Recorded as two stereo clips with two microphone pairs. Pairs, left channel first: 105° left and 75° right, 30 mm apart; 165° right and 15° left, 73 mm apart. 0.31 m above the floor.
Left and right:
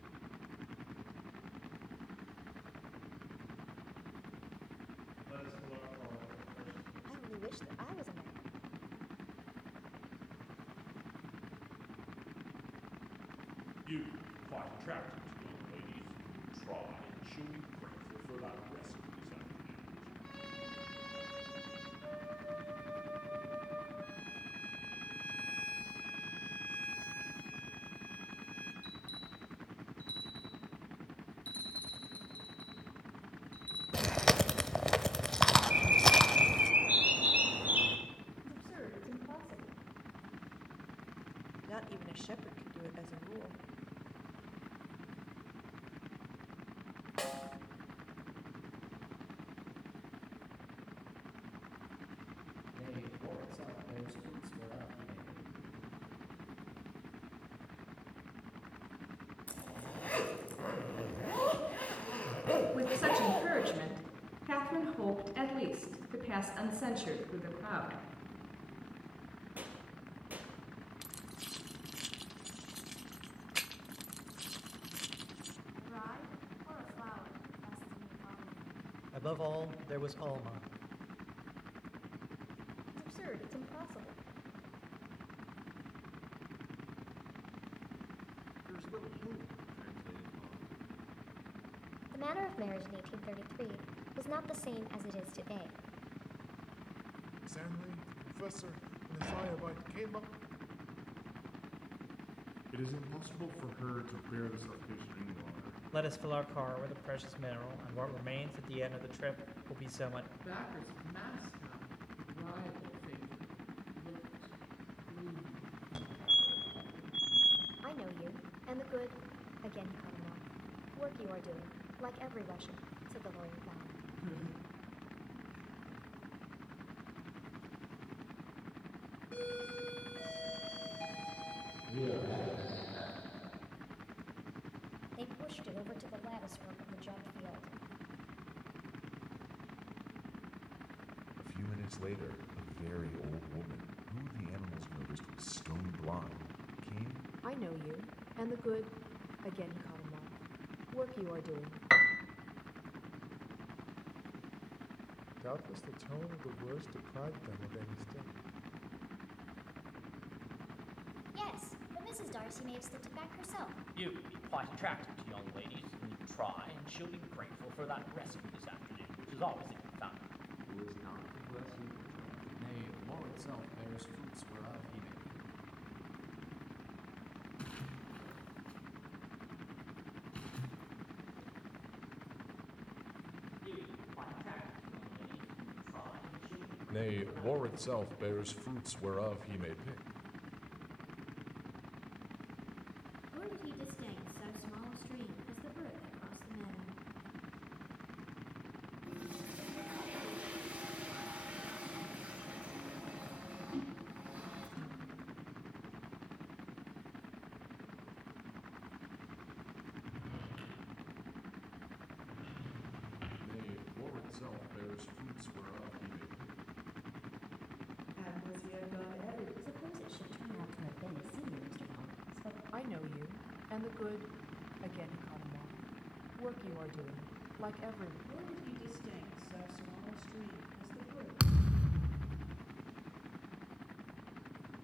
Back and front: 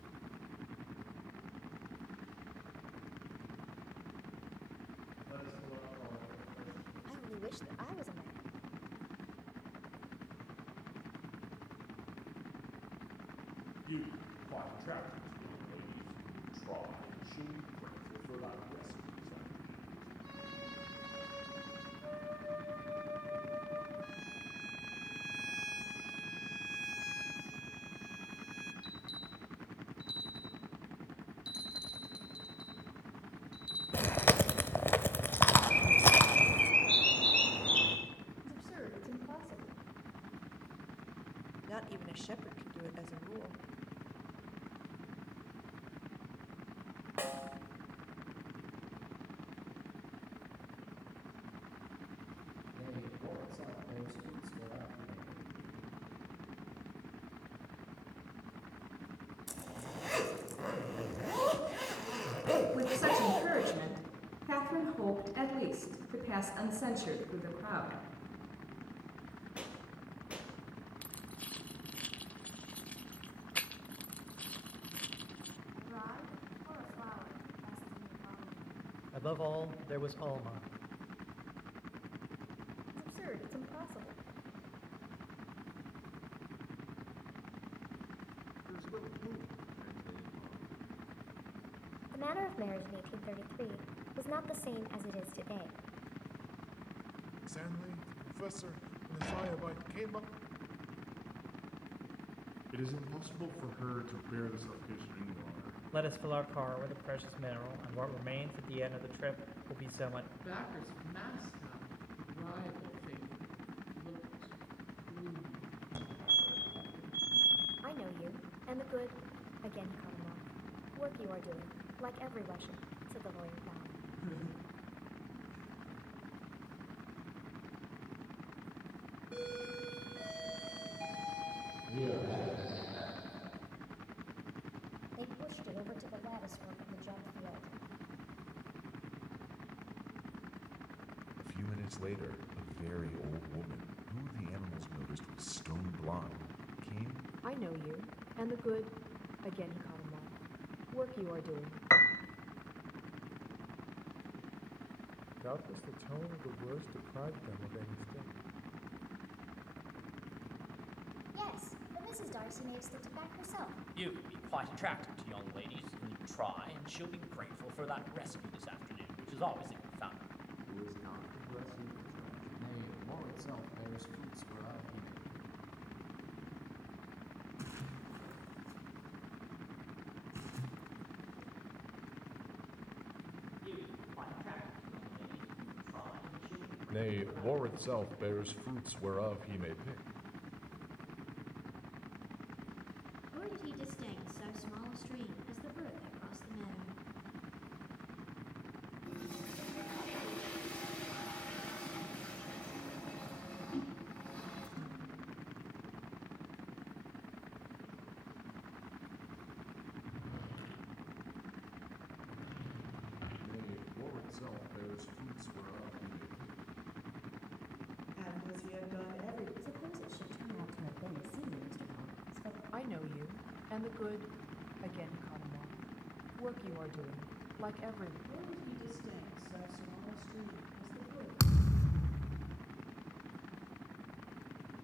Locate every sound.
5.3 s a man speaking: 170° left, 6 m
7.1 s a woman speaking: 110° left, 1.0 m
13.9 s a man speaking: straight behind, 5.5 m
20.2 s a violin: 40° left, 4.5 m
22.0 s a flute: 45° right, 4 m
24.0 s a violin: 110° left, 3.5 m
28.8 s a bell: 90° left, 4 m
33.9 s chewing: 165° left, 0.8 m
35.7 s a bird: 90° right, 3 m
38.4 s a woman speaking: 110° left, 2 m
41.7 s a woman speaking: 115° left, 1.3 m
47.2 s a snare drum: 35° left, 1.3 m
52.8 s a man speaking: straight ahead, 8 m
59.5 s a zipper: 105° left, 2.5 m
62.7 s a woman speaking: 25° right, 5 m
69.6 s a gunshot: 55° right, 3.5 m
71.0 s keys jangling: 150° right, 0.6 m
75.8 s a woman speaking: 40° left, 3.5 m
79.1 s a man speaking: 135° right, 1.0 m
82.9 s a woman speaking: 65° left, 1.2 m
88.7 s a man speaking: 150° right, 3 m
92.1 s a woman speaking: 155° left, 1.1 m
97.5 s a man speaking: 60° right, 1.3 m
99.2 s dishes clattering: 80° right, 1.2 m
102.7 s a man speaking: 85° left, 3 m
105.9 s a man speaking: 5° left, 0.9 m
110.3 s a woman speaking: 125° left, 5 m
116.0 s a fire alarm: 20° right, 3 m
117.8 s a woman speaking: 40° right, 1.3 m
124.2 s laughter: 115° right, 2.5 m
129.3 s a doorbell: 85° left, 8.5 m
135.2 s a woman speaking: 20° left, 2.0 m
141.4 s a man speaking: 100° left, 1.3 m
147.4 s a woman speaking: 25° right, 0.9 m
151.9 s a piano: 155° right, 0.7 m
155.4 s a man speaking: 15° left, 1.2 m
161.3 s a woman speaking: 25° left, 1.9 m
164.0 s a man speaking: 105° left, 1.6 m
170.6 s a man speaking: 55° left, 3 m
172.6 s a man speaking: 160° right, 2.5 m
177.6 s a splash: 60° left, 2.5 m
183.6 s a man speaking: 80° left, 4 m
186.9 s a man speaking: 45° left, 1.0 m
193.3 s a woman speaking: 120° left, 3.5 m
199.1 s a toilet flushing: 95° right, 6 m
204.8 s a snare drum: 10° right, 3.5 m
210.0 s a drawer: straight behind, 8.5 m
213.4 s a man speaking: 170° left, 3 m
218.2 s a woman speaking: 120° left, 7 m
219.6 s a woman speaking: 20° right, 1.8 m
222.7 s a woman speaking: 50° right, 1.3 m
228.3 s a woman speaking: 5° right, 7 m
231.4 s a thud: 120° right, 0.8 m